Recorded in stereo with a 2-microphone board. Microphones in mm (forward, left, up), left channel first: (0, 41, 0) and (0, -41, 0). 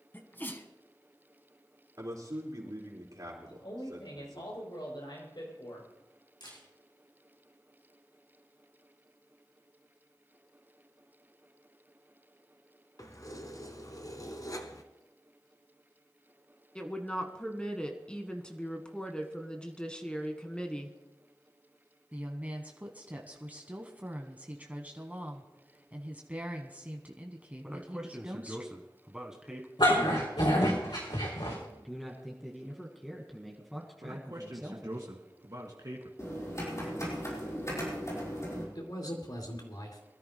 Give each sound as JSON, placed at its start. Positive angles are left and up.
{"t": 0.1, "sound": "a sneeze", "side_deg": 25, "distance_m": 1.2}
{"t": 2.0, "sound": "a man speaking", "side_deg": -45, "distance_m": 4.0}
{"t": 3.5, "sound": "a man speaking", "side_deg": 60, "distance_m": 6.0}
{"t": 6.4, "sound": "a camera shutter", "side_deg": 65, "distance_m": 7.0}
{"t": 13.0, "sound": "keys jangling", "side_deg": 45, "distance_m": 1.0}
{"t": 16.8, "sound": "a woman speaking", "side_deg": 10, "distance_m": 1.3}
{"t": 22.1, "sound": "a woman speaking", "side_deg": -20, "distance_m": 1.1}
{"t": 27.6, "sound": "a man speaking", "side_deg": -10, "distance_m": 1.2}
{"t": 29.8, "sound": "a dog barking", "side_deg": 75, "distance_m": 4.5}
{"t": 31.7, "sound": "a man speaking", "side_deg": 0, "distance_m": 1.4}
{"t": 34.0, "sound": "a man speaking", "side_deg": -45, "distance_m": 1.9}
{"t": 36.2, "sound": "typing on a keyboard", "side_deg": 40, "distance_m": 5.0}
{"t": 38.8, "sound": "a man speaking", "side_deg": 55, "distance_m": 3.0}